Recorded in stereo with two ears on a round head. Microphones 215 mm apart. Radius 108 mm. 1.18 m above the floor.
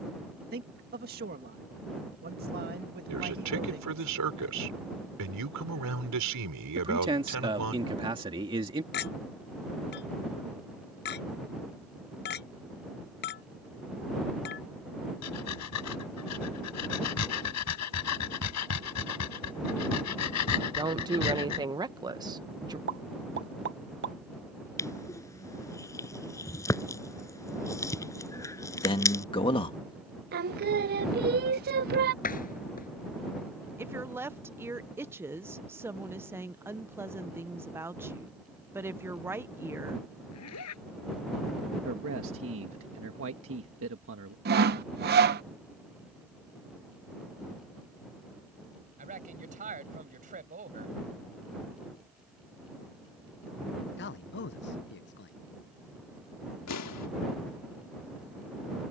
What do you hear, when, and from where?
0.5 s a man speaking: 40° right (ahead or behind)
3.1 s a man speaking: 85° right
6.8 s a man speaking: 20° right (ahead or behind)
8.9 s a clink: 45° left (ahead or behind)
15.2 s breathing: 85° left
20.7 s a woman speaking: 15° right (ahead or behind)
22.9 s a pop: 50° right (ahead or behind)
24.8 s crushing: 15° left (ahead or behind)
28.8 s a man speaking: 20° left (ahead or behind)
30.3 s singing: 40° right (ahead or behind)
32.2 s a door slam: 40° left (ahead or behind)
33.8 s a woman speaking: 10° right (ahead or behind)
40.3 s a zipper: 80° left
41.9 s a man speaking: 55° right (ahead or behind)
44.5 s sawing: 45° right (ahead or behind)
49.0 s a man speaking: 30° right (ahead or behind)
54.0 s a man speaking: 50° left (ahead or behind)
56.7 s an explosion: 75° left (ahead or behind)